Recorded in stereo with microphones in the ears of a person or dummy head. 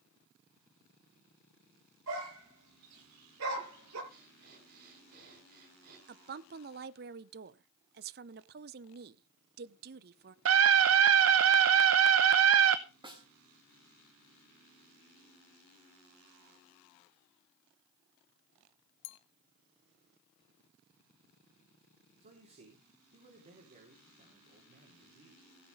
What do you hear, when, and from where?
2.1 s a dog barking: 65° right (ahead or behind), 9.5 m; by 4.0 s 75° right (ahead or behind), 10 m
4.1 s breathing: 45° right (ahead or behind), 5 m
6.1 s a woman speaking: 45° right (ahead or behind), 0.6 m
10.4 s a scream: 65° right (ahead or behind), 0.5 m
13.0 s a snare drum: 25° right (ahead or behind), 2.5 m
19.0 s a clink: 65° left (ahead or behind), 0.9 m
22.2 s a man speaking: 45° right (ahead or behind), 3.5 m